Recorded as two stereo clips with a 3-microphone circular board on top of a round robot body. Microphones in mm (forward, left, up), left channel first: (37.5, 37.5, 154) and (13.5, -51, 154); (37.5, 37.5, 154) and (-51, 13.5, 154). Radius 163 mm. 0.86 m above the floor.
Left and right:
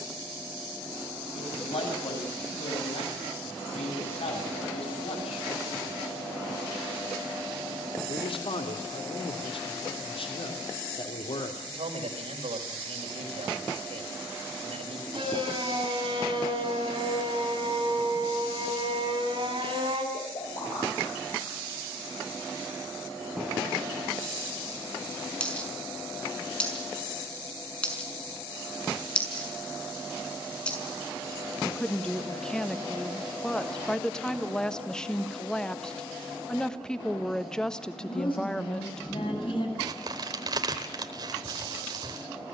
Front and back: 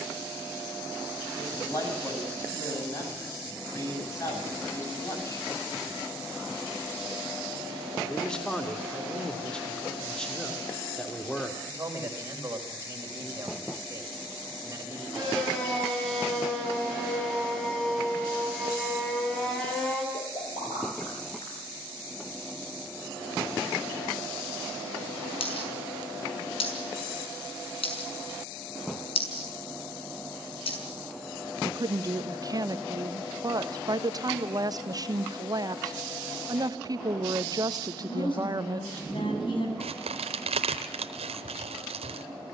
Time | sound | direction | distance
1.4 | a man speaking | 70° left | 8.5 m
8.1 | a man speaking | 95° left | 3 m
11.7 | a man speaking | 100° right | 4.5 m
15.1 | a shout | 70° right | 8.5 m
20.1 | a pop | 55° left | 6.5 m
25.4 | a dropped coin | 5° right | 5.5 m
31.6 | a woman speaking | 155° left | 1.5 m
38.0 | a woman speaking | 45° left | 8 m
39.8 | a crack | 155° right | 1.2 m